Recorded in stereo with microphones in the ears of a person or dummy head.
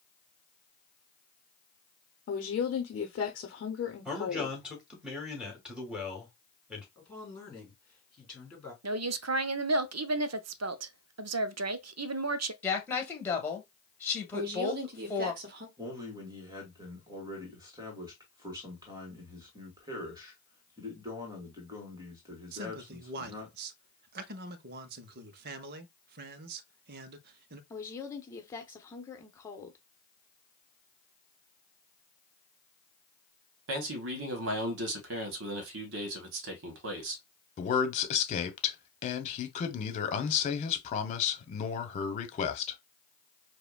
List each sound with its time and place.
2.3 s a woman speaking: 45° left (ahead or behind), 0.7 m
4.0 s a man speaking: 5° right (ahead or behind), 1.7 m
7.0 s a woman speaking: 10° left (ahead or behind), 2.5 m
8.8 s a woman speaking: 80° right, 0.5 m
12.6 s a woman speaking: 15° left (ahead or behind), 1.4 m
14.3 s a woman speaking: 55° right (ahead or behind), 1.0 m
15.8 s a man speaking: 20° right (ahead or behind), 1.3 m
22.5 s a man speaking: 55° right (ahead or behind), 0.6 m
27.7 s a woman speaking: 20° left (ahead or behind), 0.9 m
33.7 s a man speaking: 65° right (ahead or behind), 1.1 m
37.6 s a man speaking: 40° left (ahead or behind), 0.9 m